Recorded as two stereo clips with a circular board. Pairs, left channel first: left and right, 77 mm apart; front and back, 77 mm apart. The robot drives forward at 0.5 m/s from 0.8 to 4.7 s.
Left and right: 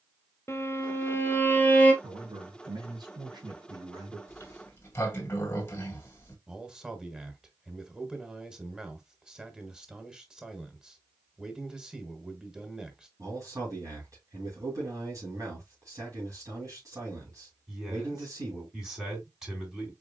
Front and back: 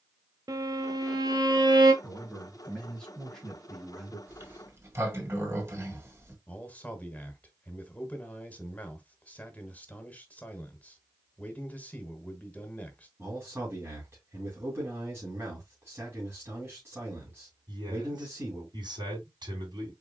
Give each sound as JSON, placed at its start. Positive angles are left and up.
{"t": 0.5, "sound": "a violin", "azimuth_deg": 145, "distance_m": 0.9}
{"t": 2.0, "sound": "a man speaking", "azimuth_deg": -70, "distance_m": 3.5}
{"t": 4.3, "sound": "a sliding door", "azimuth_deg": 130, "distance_m": 1.5}
{"t": 6.5, "sound": "a man speaking", "azimuth_deg": -25, "distance_m": 1.1}
{"t": 13.2, "sound": "a man speaking", "azimuth_deg": -125, "distance_m": 2.5}
{"t": 17.7, "sound": "a man speaking", "azimuth_deg": -170, "distance_m": 3.5}